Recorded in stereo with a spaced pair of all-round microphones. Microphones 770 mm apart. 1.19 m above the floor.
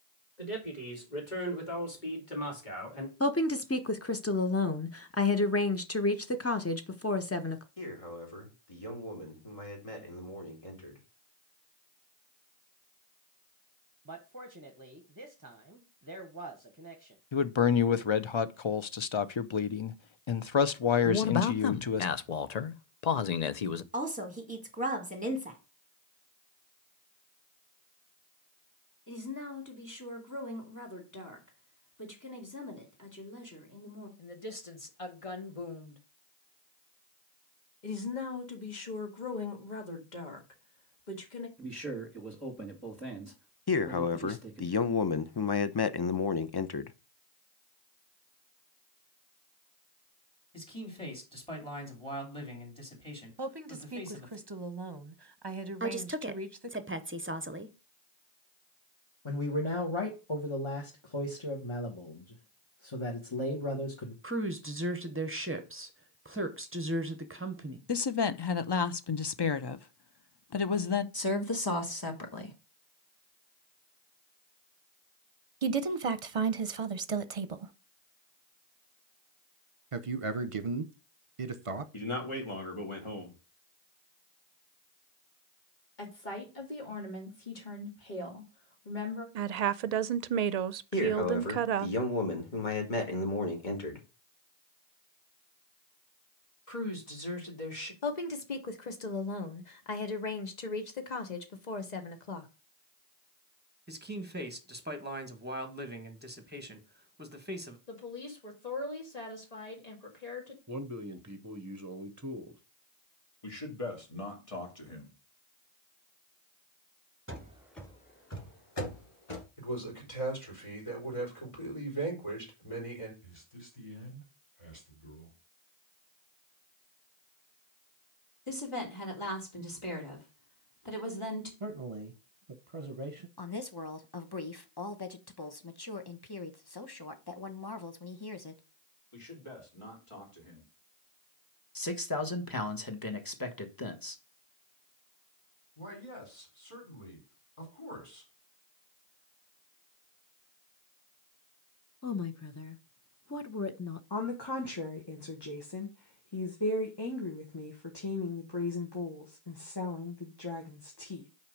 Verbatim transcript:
The deputies returned with all speed to Moscow, and hoping to speak with Crystal alone, I had arranged to reach the cottage before seven o'clock. Here, however, the young woman whom I had met in the morning entered. But fortunately, this time, there was a connection. He would burn you with red-hot coals to stop your bleeding, and thrust wires what into you them? to... asked Walter, pausing as he was... Also, he eats grubs and insects. It is now, to be sure, growing rather dark, but you can examine it at your leisure in the morning. In the distance, a gun boomed. It is now, to be sure, growing rather dark, but you can... To be sure, it was open at both ends. Here, however, the young woman whom I had met in the morning entered. His keen face, despite lines of wild living and dissipation... Hoping to speak with Crystal alone, I had arranged I just took to it, reach the... said Patsy saucily. When we were now right over the last cloister of Malebolge, so that its lay brothers could... Crews deserted their ships, clerks deserted the company. This event had at last been despaired of, but it was then... Serve the sauce separately. He did in fact find his father still at table. Have you ever given it a thought? He did not wait longer, but went home. At sight of the ornaments, he turned pale. Remember, had half a dozen tomatoes peeled Here, however, and cut up. The young woman whom I had met in the morning entered. Crews deserted their ship. Hoping to speak with Crystal alone, I had arranged to reach the cottage before seven o'clock. His keen face, despite lines of wild living and dissipation, was the face of... The police were thoroughly satisfied and prepared to... One billion people use only tools. We should best not talk to him. It was a catastrophe that would have completely vanquished many and... Is this the end? asked the girl. This event had at last been despaired of, but it was then... Certainly. But preservation. On this world of brief, all vegetables mature in periods so short that one marvels when he hears it. We should best not talk to him. Six thousand pounds had been expected thence. Why, yes, certainly, of course. Oh, my brother, what were it not? On the contrary, answered Jason, he is very angry with me for taming the brazen bulls and selling the dragon's teeth.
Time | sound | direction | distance
0.4 | a man speaking | 60° left (ahead or behind) | 4 m
3.2 | a woman speaking | 20° left (ahead or behind) | 0.7 m
7.8 | a man speaking | 45° left (ahead or behind) | 3 m
14.1 | a man speaking | 25° right (ahead or behind) | 1.1 m
17.3 | a man speaking | 45° left (ahead or behind) | 0.5 m
21.1 | a man speaking | 60° left (ahead or behind) | 0.8 m
23.9 | a woman speaking | 10° right (ahead or behind) | 2 m
29.1 | a woman speaking | 25° left (ahead or behind) | 2.5 m
34.2 | a woman speaking | 45° left (ahead or behind) | 1.7 m
37.8 | a woman speaking | 70° left (ahead or behind) | 1.8 m
41.6 | a man speaking | centre (ahead or behind) | 2 m
43.7 | a man speaking | 35° left (ahead or behind) | 0.5 m
50.5 | a man speaking | 5° left (ahead or behind) | 3 m
53.4 | a woman speaking | 30° right (ahead or behind) | 1.0 m
55.8 | a woman speaking | 15° right (ahead or behind) | 0.7 m
59.2 | a man speaking | 40° left (ahead or behind) | 1.5 m
64.2 | a woman speaking | 15° right (ahead or behind) | 0.7 m
67.9 | a woman speaking | 35° left (ahead or behind) | 0.6 m
71.1 | a woman speaking | 30° left (ahead or behind) | 1.3 m
75.6 | a woman speaking | 50° right (ahead or behind) | 0.7 m
79.9 | a man speaking | 45° right (ahead or behind) | 0.8 m
81.9 | a man speaking | 40° left (ahead or behind) | 2.5 m
86.0 | a woman speaking | 75° left (ahead or behind) | 3 m
89.3 | a woman speaking | 60° right (ahead or behind) | 0.5 m
90.9 | a man speaking | 75° left (ahead or behind) | 2 m
96.7 | a woman speaking | 50° left (ahead or behind) | 2.5 m
98.0 | a woman speaking | 65° left (ahead or behind) | 1.3 m
103.9 | a man speaking | 15° right (ahead or behind) | 1.5 m
107.9 | a woman speaking | 55° left (ahead or behind) | 2.5 m
110.7 | a man speaking | 25° right (ahead or behind) | 0.8 m
113.4 | a man speaking | 45° left (ahead or behind) | 2.5 m
117.3 | running footsteps | 15° right (ahead or behind) | 1.1 m
119.6 | a man speaking | 45° left (ahead or behind) | 4 m
123.2 | a man speaking | 45° left (ahead or behind) | 4.5 m
128.5 | a woman speaking | 40° left (ahead or behind) | 3.5 m
131.6 | a man speaking | 45° right (ahead or behind) | 1.0 m
133.4 | a woman speaking | 30° left (ahead or behind) | 1.1 m
139.1 | a man speaking | 40° left (ahead or behind) | 3.5 m
141.8 | a man speaking | 25° left (ahead or behind) | 1.3 m
145.8 | a man speaking | 45° left (ahead or behind) | 4.5 m
152.0 | a woman speaking | 20° left (ahead or behind) | 0.7 m
154.1 | a woman speaking | 30° left (ahead or behind) | 1.4 m